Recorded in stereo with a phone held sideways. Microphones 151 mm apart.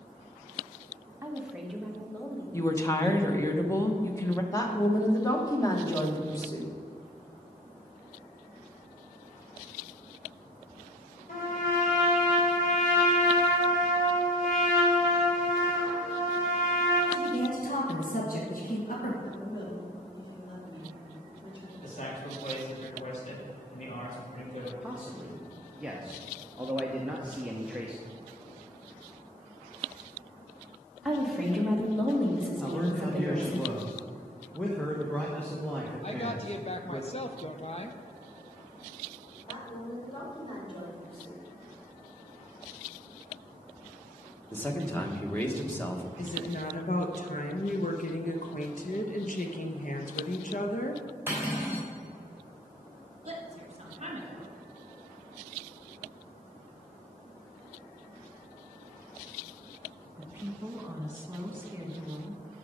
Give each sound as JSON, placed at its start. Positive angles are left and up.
{"t": 1.2, "sound": "a woman speaking", "side_deg": -15, "distance_m": 1.4}
{"t": 2.5, "sound": "a woman speaking", "side_deg": 20, "distance_m": 0.8}
{"t": 4.5, "sound": "a woman speaking", "side_deg": 25, "distance_m": 1.5}
{"t": 11.3, "sound": "a trumpet", "side_deg": 55, "distance_m": 3.0}
{"t": 17.1, "sound": "a woman speaking", "side_deg": 60, "distance_m": 1.4}
{"t": 19.2, "sound": "a woman speaking", "side_deg": 30, "distance_m": 2.5}
{"t": 21.8, "sound": "a man speaking", "side_deg": 50, "distance_m": 2.5}
{"t": 24.8, "sound": "a man speaking", "side_deg": -10, "distance_m": 0.9}
{"t": 31.1, "sound": "a woman speaking", "side_deg": 0, "distance_m": 1.5}
{"t": 32.6, "sound": "a man speaking", "side_deg": 10, "distance_m": 1.1}
{"t": 36.0, "sound": "a woman speaking", "side_deg": 40, "distance_m": 0.6}
{"t": 39.5, "sound": "a woman speaking", "side_deg": 35, "distance_m": 3.0}
{"t": 44.5, "sound": "a man speaking", "side_deg": 15, "distance_m": 1.1}
{"t": 46.2, "sound": "a woman speaking", "side_deg": 60, "distance_m": 0.8}
{"t": 51.3, "sound": "cutlery clinking", "side_deg": -15, "distance_m": 3.5}
{"t": 53.2, "sound": "a woman speaking", "side_deg": -45, "distance_m": 1.4}
{"t": 60.2, "sound": "a woman speaking", "side_deg": -15, "distance_m": 1.4}